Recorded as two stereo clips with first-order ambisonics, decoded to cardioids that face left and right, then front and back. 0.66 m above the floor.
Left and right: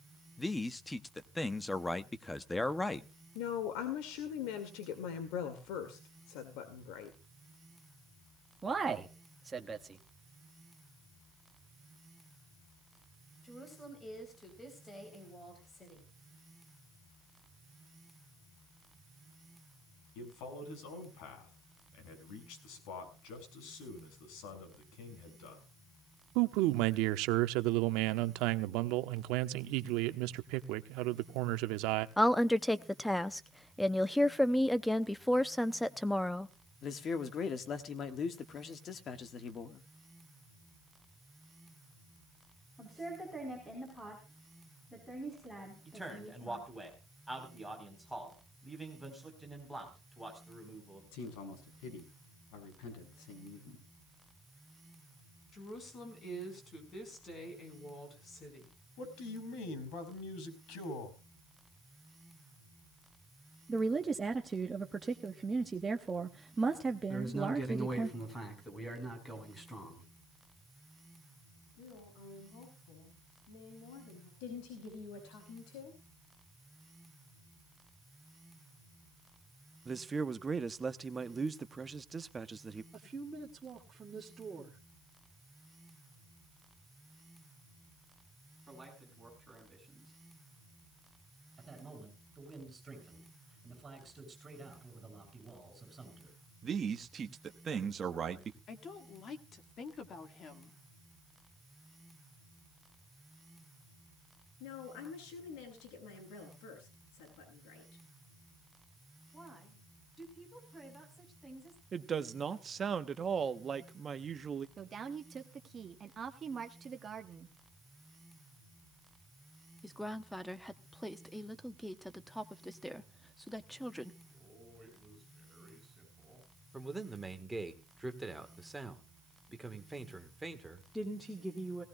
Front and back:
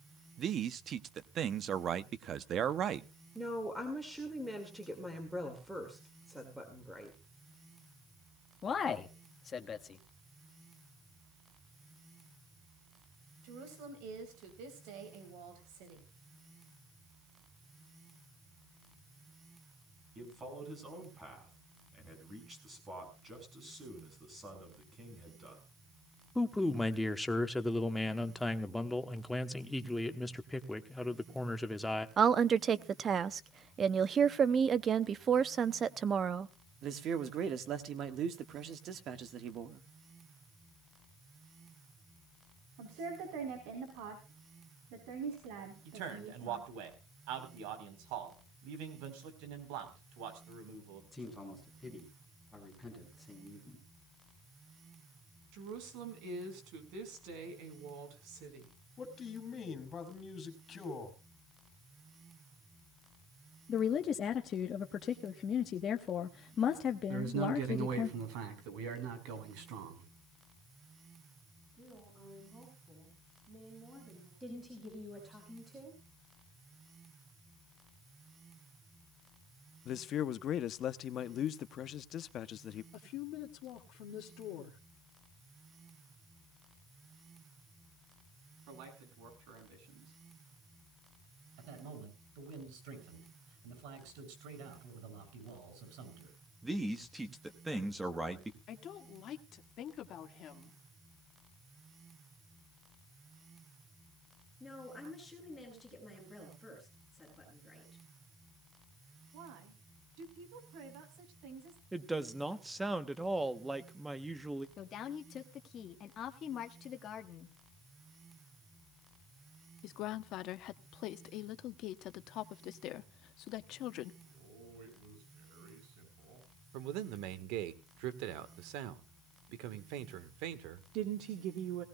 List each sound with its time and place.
0.4 s a man speaking: 160° left, 0.7 m
3.4 s a woman speaking: 90° left, 2 m
8.6 s a man speaking: 25° right, 1.2 m
13.4 s a woman speaking: 165° left, 3.5 m
20.1 s a man speaking: 110° left, 6 m
26.4 s a man speaking: 85° right, 1.0 m
32.2 s a woman speaking: 170° left, 0.6 m
36.8 s a man speaking: 140° left, 1.4 m
42.8 s a woman speaking: 175° left, 4.5 m
45.9 s a man speaking: 175° left, 4 m
51.1 s a man speaking: 90° left, 6 m
55.5 s a woman speaking: 155° left, 5 m
59.0 s a man speaking: 60° left, 5 m
63.7 s a woman speaking: 25° right, 1.1 m
67.1 s a man speaking: 170° left, 5 m
71.6 s a woman speaking: 95° left, 6.5 m
74.4 s a woman speaking: 100° left, 5 m
79.8 s a man speaking: 20° right, 0.7 m
82.9 s a woman speaking: 15° right, 2.0 m
88.7 s a man speaking: straight behind, 8 m
91.6 s a man speaking: 170° right, 7.5 m
96.6 s a man speaking: 105° right, 1.0 m
98.7 s a woman speaking: 40° left, 1.6 m
104.6 s a woman speaking: 90° left, 10 m
109.3 s a woman speaking: 170° left, 5 m
111.9 s a woman speaking: 110° right, 0.9 m
114.8 s a woman speaking: 35° right, 1.2 m
119.8 s a woman speaking: 5° left, 0.8 m
124.2 s a man speaking: 170° right, 7.5 m
126.7 s a man speaking: 175° right, 1.5 m
130.9 s a woman speaking: 175° left, 1.6 m